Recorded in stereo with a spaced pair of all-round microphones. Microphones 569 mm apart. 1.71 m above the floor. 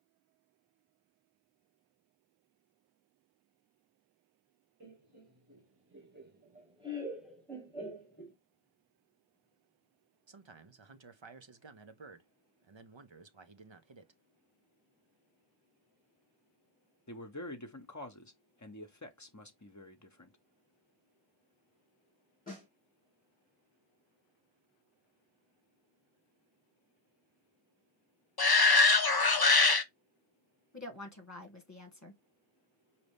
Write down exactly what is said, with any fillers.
Sometimes a hunter fires his gun at a bird, and then wonders why he did not hit it. They were very different causes, and the effects must be very different. We don't want to ride, was the answer.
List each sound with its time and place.
4.8 s laughter: 30° right (ahead or behind), 2 m; by 8.4 s 25° left (ahead or behind), 1.2 m
10.3 s a man speaking: 50° right (ahead or behind), 0.7 m
17.1 s a man speaking: 30° left (ahead or behind), 0.7 m
22.5 s a snare drum: 15° left (ahead or behind), 3 m
28.4 s a shout: 40° left (ahead or behind), 0.8 m
30.7 s a woman speaking: 30° left (ahead or behind), 1.6 m